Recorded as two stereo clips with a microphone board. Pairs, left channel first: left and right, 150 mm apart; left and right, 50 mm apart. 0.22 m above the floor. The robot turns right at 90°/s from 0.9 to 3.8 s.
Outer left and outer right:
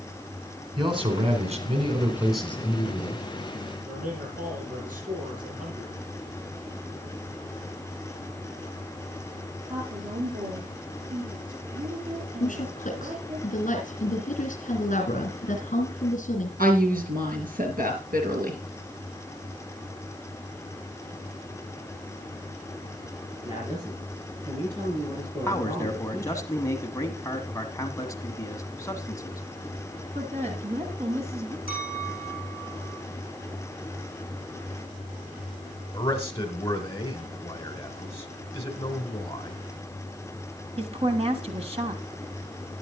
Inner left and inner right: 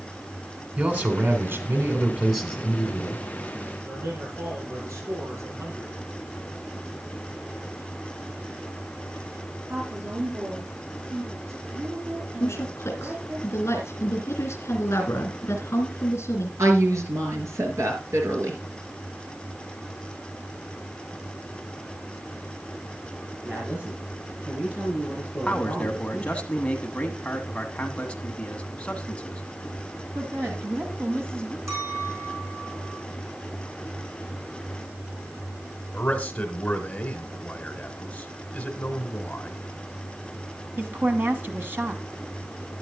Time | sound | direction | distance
0.8 | a man speaking | 130° right | 2 m
3.9 | a man speaking | 65° right (ahead or behind) | 6 m
9.7 | a woman speaking | 70° right (ahead or behind) | 5.5 m
12.4 | a woman speaking | 55° left (ahead or behind) | 2 m
16.6 | a woman speaking | 70° right (ahead or behind) | 3.5 m
23.4 | a woman speaking | 30° right (ahead or behind) | 4 m
25.5 | a man speaking | 20° left (ahead or behind) | 1.4 m
30.1 | a woman speaking | 50° right (ahead or behind) | 1.8 m
31.7 | a clink | 80° right | 7 m
35.9 | a man speaking | 20° left (ahead or behind) | 1.3 m
40.8 | a woman speaking | 45° right (ahead or behind) | 1.4 m